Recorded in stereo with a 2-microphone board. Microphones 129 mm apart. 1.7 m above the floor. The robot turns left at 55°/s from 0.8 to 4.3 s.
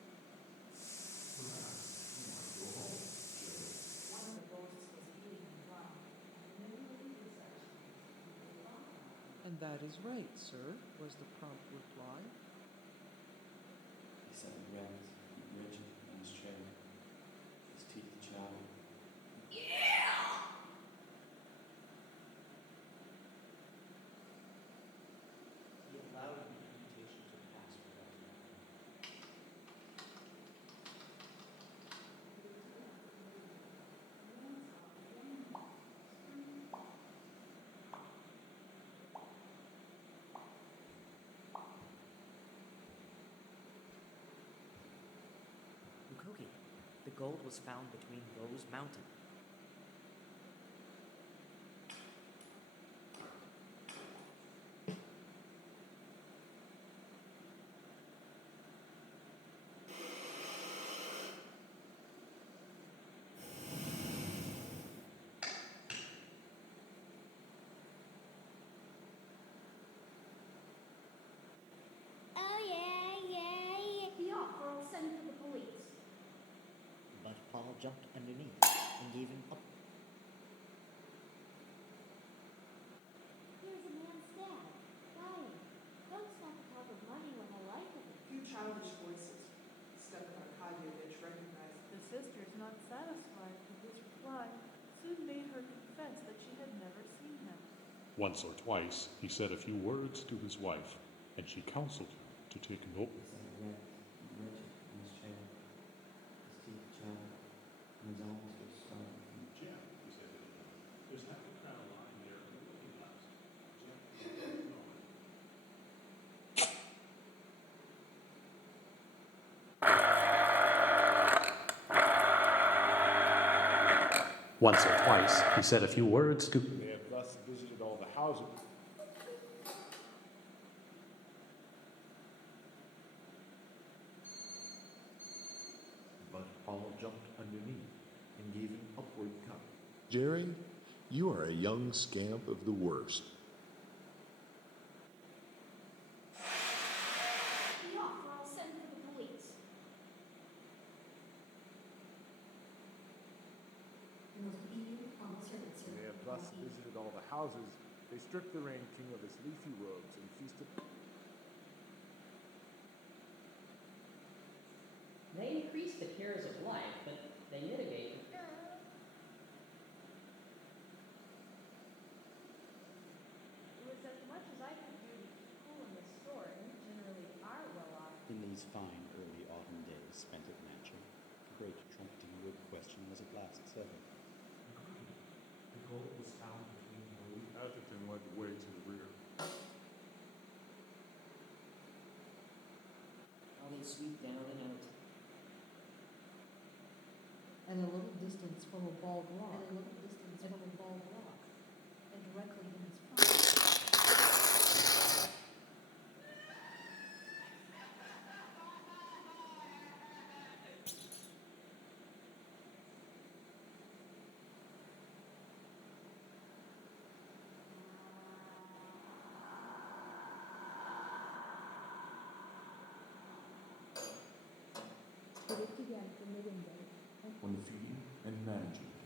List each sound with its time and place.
1.4 s a man speaking: 115° left, 9.5 m; by 3.8 s 20° right, 9.5 m
4.1 s a woman speaking: centre (ahead or behind), 7 m; by 6.1 s 10° right (ahead or behind), 7 m
6.3 s a woman speaking: 40° right (ahead or behind), 7.5 m
9.4 s a woman speaking: 40° right (ahead or behind), 0.7 m
14.3 s a man speaking: 75° left (ahead or behind), 2.5 m
19.5 s a shout: 55° right (ahead or behind), 7 m
25.9 s a man speaking: 35° left (ahead or behind), 6 m
29.0 s typing on a keyboard: 10° right (ahead or behind), 2.5 m
32.3 s a woman speaking: 65° right (ahead or behind), 5.5 m
35.5 s a pop: 10° right (ahead or behind), 2 m
40.9 s a whoosh: 10° right (ahead or behind), 2.0 m
46.1 s a man speaking: 5° left (ahead or behind), 1.1 m
51.9 s chopping: 75° right (ahead or behind), 4.5 m
54.9 s a snare drum: 75° left (ahead or behind), 1.1 m
59.9 s breathing: 65° right (ahead or behind), 1.7 m
65.4 s a clap: 10° right (ahead or behind), 8 m
72.3 s singing: 50° left (ahead or behind), 0.6 m
74.2 s a woman speaking: 10° right (ahead or behind), 1.6 m
77.1 s a man speaking: 80° right, 0.9 m
78.6 s breaking glass: 20° left (ahead or behind), 1.6 m
83.6 s a woman speaking: 30° right (ahead or behind), 1.3 m
88.3 s a woman speaking: 15° right (ahead or behind), 5 m
91.9 s a woman speaking: 15° left (ahead or behind), 1.7 m
98.2 s a man speaking: 50° left (ahead or behind), 0.8 m
103.2 s a man speaking: 10° right (ahead or behind), 2.0 m
109.5 s a man speaking: 50° left (ahead or behind), 4 m
114.1 s throat clearing: 55° right (ahead or behind), 9 m
116.6 s tearing paper: 55° left (ahead or behind), 0.7 m
119.8 s a blender: 15° right (ahead or behind), 0.6 m
124.6 s a man speaking: 25° left (ahead or behind), 0.9 m
126.7 s a man speaking: 60° left (ahead or behind), 1.3 m
128.6 s a chime: 10° left (ahead or behind), 2 m
134.2 s an alarm clock: 65° right (ahead or behind), 9 m
136.2 s a man speaking: 15° right (ahead or behind), 1.2 m
140.1 s a man speaking: 40° right (ahead or behind), 0.6 m
146.3 s a scream: 15° right (ahead or behind), 6.5 m
147.8 s a woman speaking: 50° right (ahead or behind), 2.5 m
154.3 s a woman speaking: 70° left (ahead or behind), 5 m
155.9 s a man speaking: 25° right (ahead or behind), 0.7 m
160.8 s dishes clattering: 15° right (ahead or behind), 1.2 m
165.3 s a man speaking: 85° right, 1.8 m
168.3 s a child speaking: 10° left (ahead or behind), 2 m
173.8 s a woman speaking: 5° left (ahead or behind), 1.9 m
178.3 s a man speaking: 70° left (ahead or behind), 0.8 m
184.7 s a man speaking: 15° left (ahead or behind), 6.5 m
187.5 s a man speaking: 25° left (ahead or behind), 1.6 m
189.4 s a snare drum: 30° left (ahead or behind), 1.1 m
193.6 s a man speaking: 45° right (ahead or behind), 2 m
197.7 s a woman speaking: 35° left (ahead or behind), 1.9 m
199.5 s a woman speaking: centre (ahead or behind), 3.5 m
203.2 s tearing paper: 30° left (ahead or behind), 0.5 m
206.2 s crying: 10° left (ahead or behind), 4.5 m
210.9 s a clunk: 50° left (ahead or behind), 0.9 m
217.7 s frying: 60° right (ahead or behind), 4.5 m
223.9 s a rattle: 30° left (ahead or behind), 1.6 m
225.5 s a woman speaking: 35° left (ahead or behind), 1.0 m
227.4 s a man speaking: 35° right (ahead or behind), 1.4 m